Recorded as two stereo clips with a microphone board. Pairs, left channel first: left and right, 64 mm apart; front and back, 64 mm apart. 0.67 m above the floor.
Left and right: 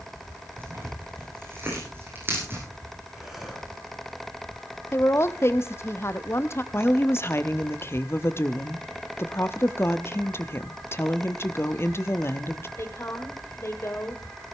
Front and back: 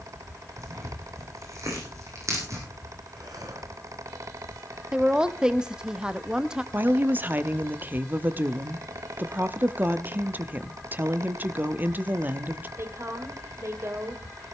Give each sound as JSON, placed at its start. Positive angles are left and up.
{"t": 0.6, "sound": "tearing paper", "azimuth_deg": -145, "distance_m": 6.5}
{"t": 3.1, "sound": "breathing", "azimuth_deg": -175, "distance_m": 4.5}
{"t": 4.9, "sound": "a woman speaking", "azimuth_deg": 105, "distance_m": 0.9}
{"t": 6.7, "sound": "a woman speaking", "azimuth_deg": 125, "distance_m": 0.9}
{"t": 12.8, "sound": "a woman speaking", "azimuth_deg": 135, "distance_m": 2.5}